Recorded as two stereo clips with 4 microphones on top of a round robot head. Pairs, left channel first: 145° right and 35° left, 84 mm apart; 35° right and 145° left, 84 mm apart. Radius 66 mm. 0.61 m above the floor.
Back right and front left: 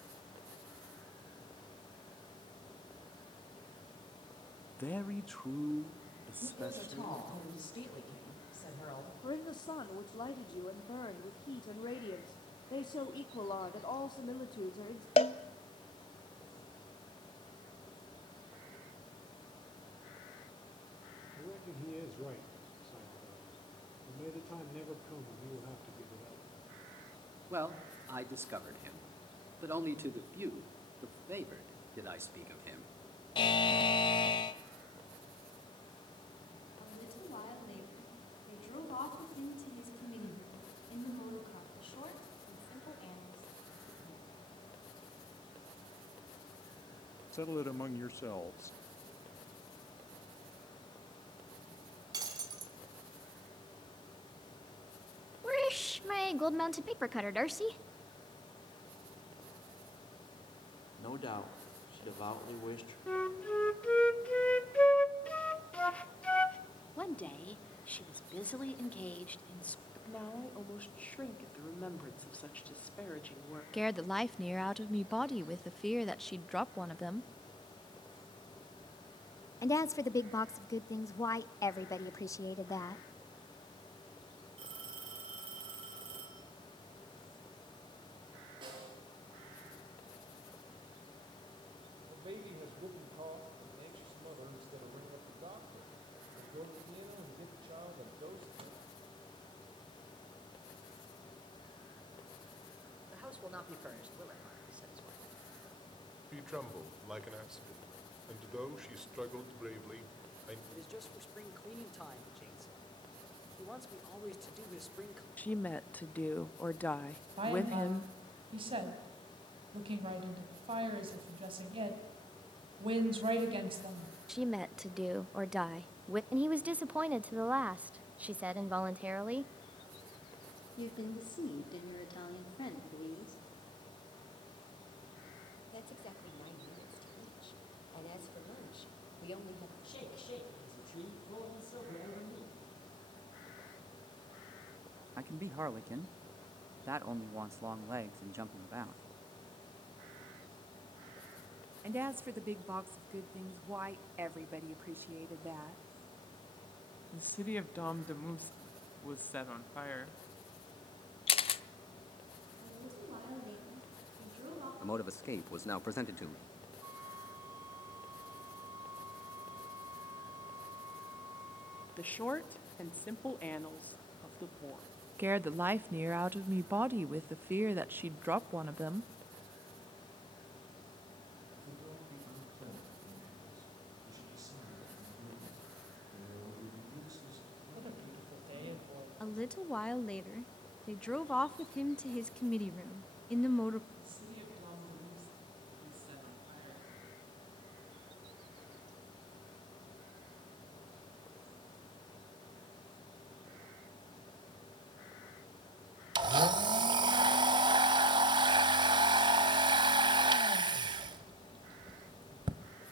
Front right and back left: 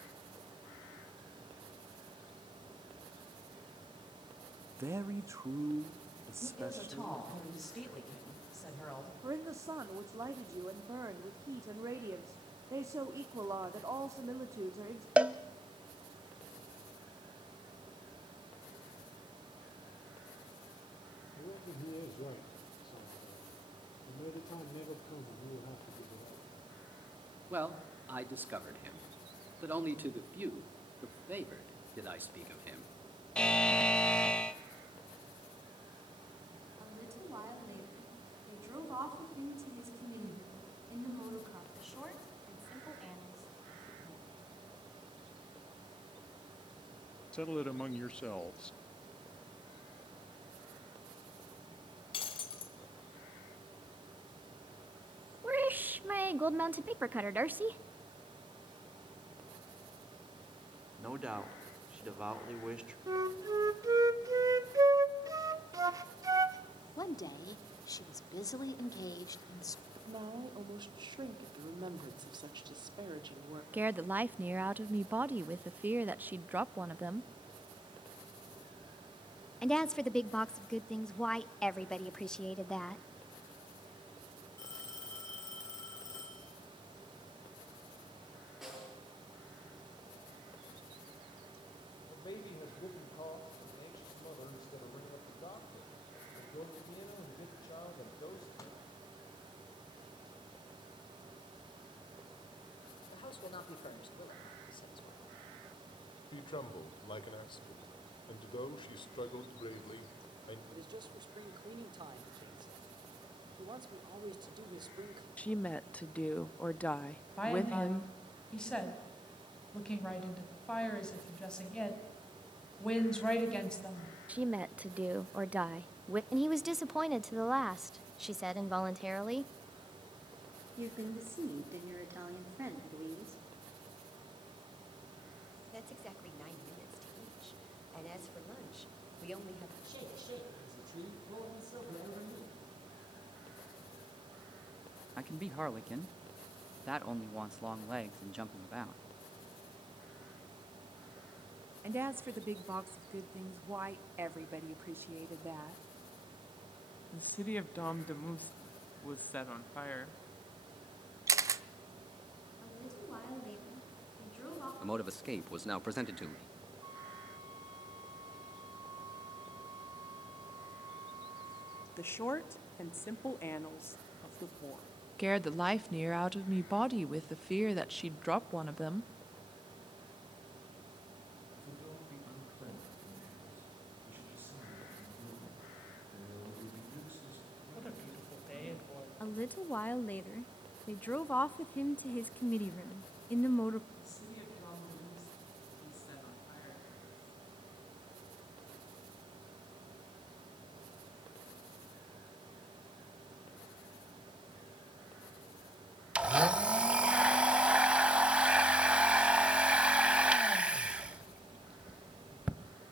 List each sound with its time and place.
4.8 s a man speaking: 175° left, 0.9 m; by 7.4 s 85° left, 2 m
6.4 s a woman speaking: 115° right, 5.5 m
9.2 s a woman speaking: 165° right, 1.2 m
15.2 s a cowbell: 140° right, 0.6 m
21.4 s a man speaking: 65° right, 2 m
27.5 s a man speaking: 85° left, 1.9 m
33.4 s a buzzer: 110° right, 0.9 m
36.8 s a woman speaking: 155° right, 6 m
41.8 s a woman speaking: 125° right, 5.5 m
47.3 s a man speaking: 105° right, 0.8 m
52.1 s breaking glass: 10° right, 3 m
55.4 s a woman speaking: 120° left, 0.6 m
61.0 s a man speaking: 135° right, 1.9 m
63.1 s a flute: 145° left, 1.2 m
67.0 s a woman speaking: 75° right, 1.4 m
70.0 s a woman speaking: 140° left, 2.0 m
73.7 s a woman speaking: 130° left, 0.5 m
79.6 s a woman speaking: 110° right, 0.8 m
84.6 s a phone ringing: 25° left, 8 m
88.6 s a snare drum: 60° left, 7.5 m
92.0 s a man speaking: 10° left, 2.5 m
98.6 s a microwave: 20° left, 4.5 m
103.1 s a man speaking: 45° right, 3 m
106.3 s a man speaking: 50° right, 2.5 m
110.7 s a man speaking: 125° left, 2 m
115.4 s a woman speaking: 90° right, 0.6 m
117.4 s a woman speaking: 50° left, 4.5 m
124.3 s a woman speaking: 105° left, 0.5 m
126.3 s a woman speaking: 65° left, 0.6 m
130.8 s a woman speaking: 155° right, 2 m
135.7 s a woman speaking: 120° right, 3 m
139.8 s a man speaking: straight behind, 7.5 m
145.2 s a man speaking: 70° left, 0.7 m
151.8 s a woman speaking: 90° left, 0.9 m
157.1 s a woman speaking: 90° right, 0.9 m
161.3 s a camera shutter: 160° right, 0.7 m
162.6 s a woman speaking: 50° left, 7.5 m
164.8 s a man speaking: 125° right, 0.6 m
166.8 s a flute: 95° left, 5.5 m
172.0 s a woman speaking: 80° right, 1.2 m
175.2 s a woman speaking: 60° left, 0.6 m
181.6 s a man speaking: 80° left, 8.5 m
187.8 s a woman speaking: 50° left, 4 m
189.2 s a woman speaking: 80° right, 0.8 m
194.0 s a woman speaking: 20° left, 8 m
206.2 s a blender: 70° left, 1.0 m